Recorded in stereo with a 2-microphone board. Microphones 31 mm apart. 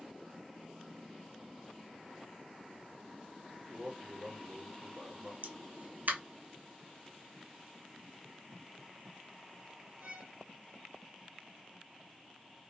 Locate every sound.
3.6 s a man speaking: 30° right (ahead or behind), 1.6 m
5.4 s a pop: 65° right (ahead or behind), 0.5 m
10.0 s a violin: 40° right (ahead or behind), 1.7 m